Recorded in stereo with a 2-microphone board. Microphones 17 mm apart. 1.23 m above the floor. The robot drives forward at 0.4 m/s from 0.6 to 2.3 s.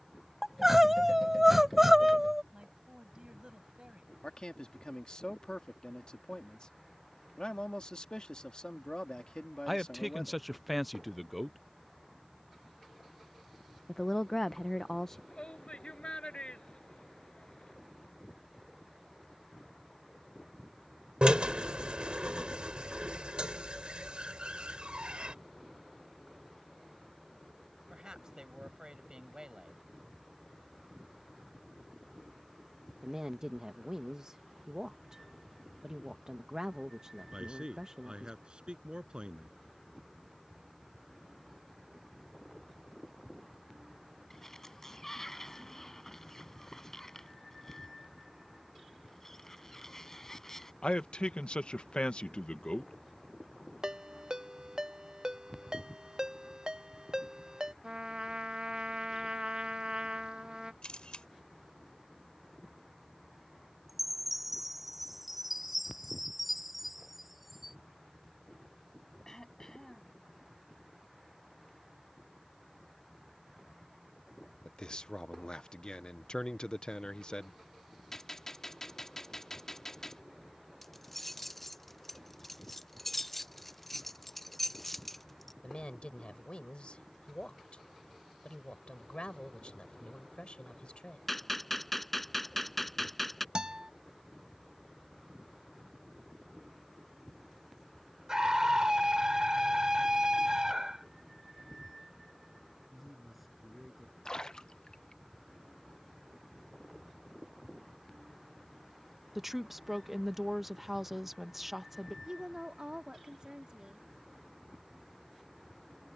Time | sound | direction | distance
0.4 | crying | 15° right (ahead or behind) | ?
2.5 | a man speaking | 60° right (ahead or behind) | ?
4.2 | a man speaking | 55° left (ahead or behind) | ?
9.7 | a man speaking | centre (ahead or behind) | ?
13.9 | a woman speaking | 25° left (ahead or behind) | ?
15.3 | a shout | 65° left (ahead or behind) | ?
21.2 | a drill | 65° right (ahead or behind) | ?
27.9 | a woman speaking | 45° right (ahead or behind) | ?
33.0 | a woman speaking | 40° right (ahead or behind) | ?
37.3 | a man speaking | 60° right (ahead or behind) | ?
44.3 | a sliding door | 25° left (ahead or behind) | ?
50.8 | a man speaking | 70° left (ahead or behind) | ?
53.8 | a ringtone | 40° right (ahead or behind) | ?
57.8 | a trumpet | 50° right (ahead or behind) | ?
60.8 | a camera shutter | 70° left (ahead or behind) | ?
63.9 | a chime | 10° right (ahead or behind) | ?
69.2 | throat clearing | 30° left (ahead or behind) | ?
74.7 | a man speaking | 50° left (ahead or behind) | ?
78.1 | a gunshot | 25° left (ahead or behind) | ?
80.8 | keys jangling | 15° left (ahead or behind) | ?
85.6 | a woman speaking | 75° left (ahead or behind) | ?
91.3 | a gunshot | 10° left (ahead or behind) | ?
93.5 | a guitar | 45° right (ahead or behind) | ?
98.3 | a scream | 35° right (ahead or behind) | ?
102.9 | a man speaking | 5° right (ahead or behind) | ?
104.2 | a splash | 45° left (ahead or behind) | ?
109.3 | a woman speaking | 15° right (ahead or behind) | ?
112.2 | a woman speaking | 50° right (ahead or behind) | ?